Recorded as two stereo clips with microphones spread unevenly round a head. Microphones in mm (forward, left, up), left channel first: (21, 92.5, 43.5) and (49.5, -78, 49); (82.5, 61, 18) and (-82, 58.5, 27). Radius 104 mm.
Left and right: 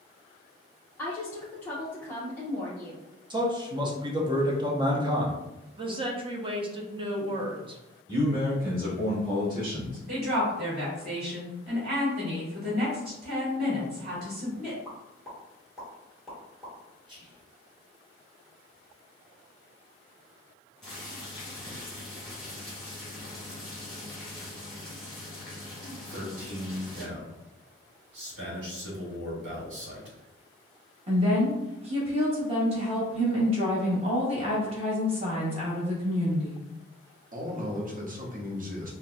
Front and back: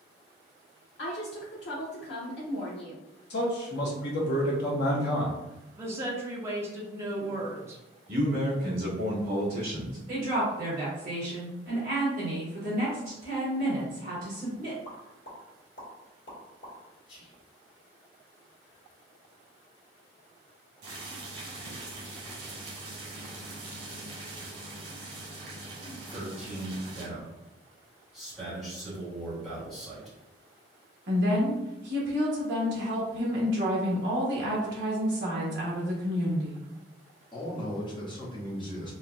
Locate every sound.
1.0 s a woman speaking: 20° left, 0.8 m
3.3 s a man speaking: 15° right, 1.0 m
5.8 s a woman speaking: 110° right, 0.6 m
8.1 s a man speaking: 150° right, 1.9 m
10.1 s a woman speaking: 125° right, 1.8 m
14.8 s a pop: 10° left, 1.5 m
17.1 s whispering: 15° right, 1.5 m
20.8 s boiling: 170° right, 1.6 m
26.1 s a man speaking: 85° right, 1.3 m
31.1 s a woman speaking: 140° right, 1.0 m
37.3 s a man speaking: 55° right, 0.9 m